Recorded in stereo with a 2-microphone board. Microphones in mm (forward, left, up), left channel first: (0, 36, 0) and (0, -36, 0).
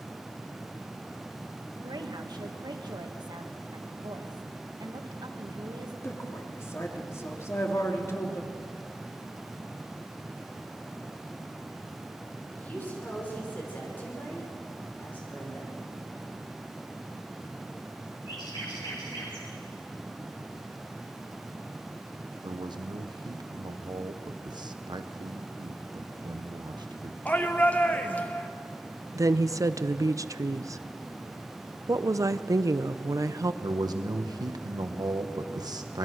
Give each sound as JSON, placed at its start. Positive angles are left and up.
{"t": 1.8, "sound": "a woman speaking", "side_deg": -80, "distance_m": 2.0}
{"t": 6.0, "sound": "a woman speaking", "side_deg": 40, "distance_m": 3.0}
{"t": 12.5, "sound": "a woman speaking", "side_deg": 25, "distance_m": 6.5}
{"t": 18.2, "sound": "a bird", "side_deg": 80, "distance_m": 8.5}
{"t": 22.4, "sound": "a man speaking", "side_deg": -85, "distance_m": 1.0}
{"t": 27.2, "sound": "a shout", "side_deg": 20, "distance_m": 1.6}
{"t": 29.1, "sound": "a woman speaking", "side_deg": -50, "distance_m": 0.7}
{"t": 33.6, "sound": "a man speaking", "side_deg": -65, "distance_m": 1.6}